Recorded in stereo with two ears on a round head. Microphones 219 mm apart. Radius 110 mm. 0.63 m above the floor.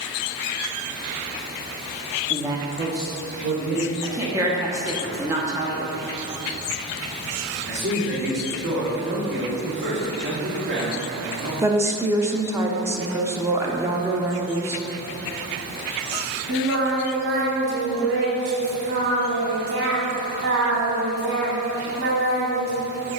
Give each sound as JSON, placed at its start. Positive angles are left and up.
{"t": 2.3, "sound": "a man speaking", "side_deg": 5, "distance_m": 0.5}
{"t": 4.0, "sound": "a woman speaking", "side_deg": -15, "distance_m": 1.0}
{"t": 7.7, "sound": "a man speaking", "side_deg": -50, "distance_m": 1.8}
{"t": 11.6, "sound": "a woman speaking", "side_deg": -10, "distance_m": 0.5}
{"t": 16.5, "sound": "singing", "side_deg": -55, "distance_m": 1.8}